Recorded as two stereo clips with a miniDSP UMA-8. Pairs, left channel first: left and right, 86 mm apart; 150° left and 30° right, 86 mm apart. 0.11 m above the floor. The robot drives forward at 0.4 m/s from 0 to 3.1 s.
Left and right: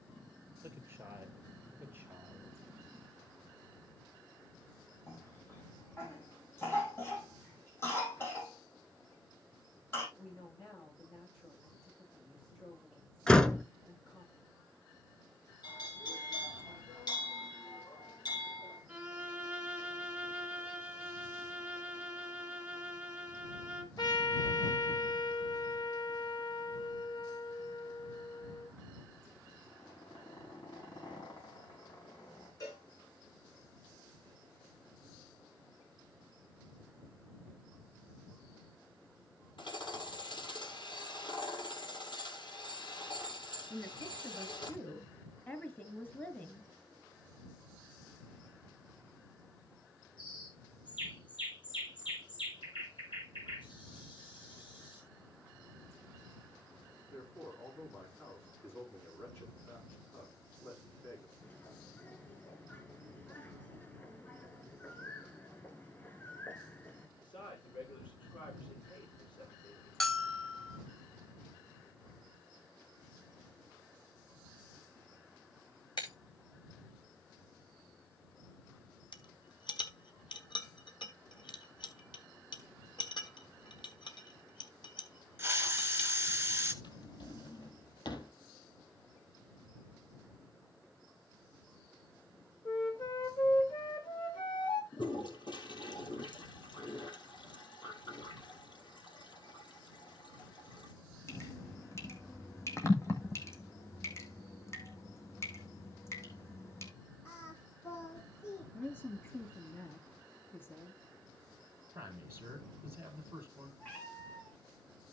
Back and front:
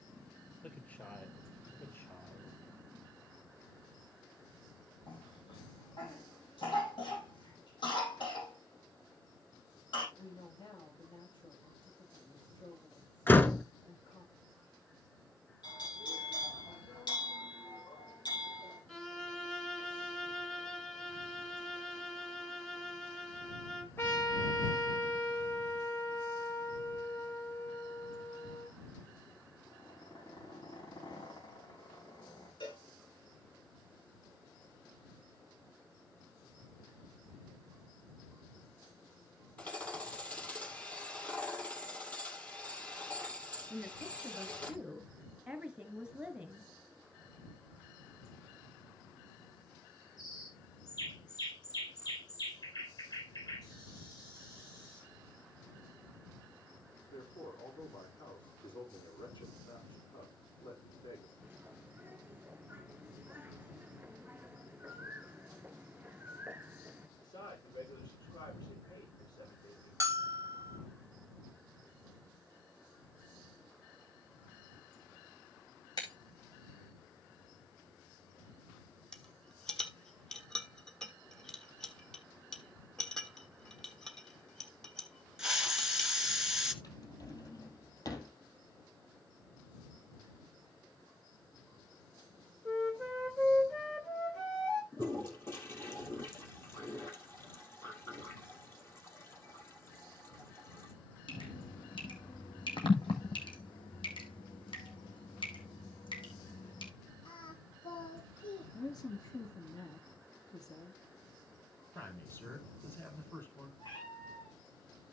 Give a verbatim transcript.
It's like a child. It's like a child. We know now the natural antipathy of strawberries and coffee. In the picture book, too, everything was living. Therefore, although my house is only a wretched thatched hut, let me beg of you. Besides, the regular subscribers get paid for seven days a week. There is some truth in that, he said. Prime Minister, let's have the first one.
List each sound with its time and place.
0.6 s a man speaking: 140° right, 2 m; by 2.6 s 155° right, 2.5 m
5.1 s a cough: 150° left, 5 m
10.2 s a woman speaking: 130° left, 10 m
13.3 s a door slam: 150° left, 0.7 m
15.6 s a bell: 125° left, 4.5 m
18.9 s a violin: 135° right, 1.6 m
24.0 s a trumpet: 95° left, 2.5 m
29.7 s a zipper: 120° left, 6.5 m
32.6 s a cowbell: 140° left, 6.5 m
39.6 s hammering: 80° left, 3 m
43.7 s a woman speaking: 35° left, 1.4 m
50.2 s a bird: 110° left, 5.5 m
57.1 s a man speaking: 155° left, 6.5 m
61.4 s a bird: 30° left, 1.6 m
67.2 s a man speaking: 120° left, 6.5 m
70.0 s a bell: 5° left, 0.7 m
76.0 s breaking glass: 115° left, 2.5 m
79.1 s a rattle: 65° left, 1.1 m
85.4 s a hiss: 100° right, 1.1 m
86.8 s a drawer: 110° left, 1.5 m
92.7 s a flute: 70° left, 2 m
94.9 s a toilet flushing: 90° left, 2 m
101.3 s dripping: 145° left, 1.9 m
107.2 s singing: 145° left, 3 m
108.7 s a woman speaking: 145° left, 1.6 m
112.0 s a man speaking: 150° right, 3 m
113.8 s a cat meowing: 160° left, 3 m